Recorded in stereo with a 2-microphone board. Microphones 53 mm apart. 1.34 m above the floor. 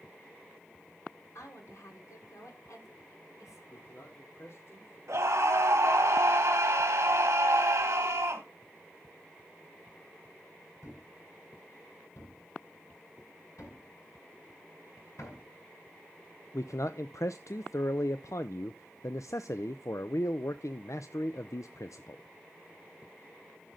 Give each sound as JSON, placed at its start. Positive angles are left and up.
{"t": 1.4, "sound": "a woman speaking", "side_deg": 70, "distance_m": 5.0}
{"t": 3.7, "sound": "a man speaking", "side_deg": 65, "distance_m": 3.5}
{"t": 5.1, "sound": "a scream", "side_deg": -70, "distance_m": 1.8}
{"t": 10.8, "sound": "a thud", "side_deg": 80, "distance_m": 6.0}
{"t": 16.5, "sound": "a man speaking", "side_deg": 80, "distance_m": 0.5}